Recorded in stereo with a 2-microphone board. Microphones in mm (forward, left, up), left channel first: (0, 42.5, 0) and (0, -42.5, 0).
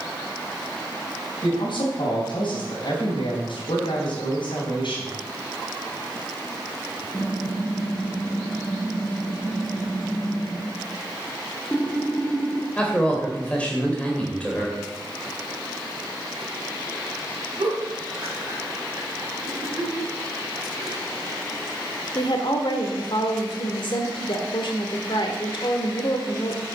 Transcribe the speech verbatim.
The Apostle Paul tells us that every man must work out his own salvation. After all, her confession meant hanging to her. They had already, following to the descent to that portion of the crowd, which tore in the middle of the road.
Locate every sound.
1.4 s a man speaking: 70° left (ahead or behind), 3 m
7.1 s typing on a keyboard: 15° left (ahead or behind), 1.2 m
12.8 s a man speaking: 15° left (ahead or behind), 2.5 m
17.6 s a giggle: 45° right (ahead or behind), 3.5 m
22.1 s a woman speaking: 65° left (ahead or behind), 1.5 m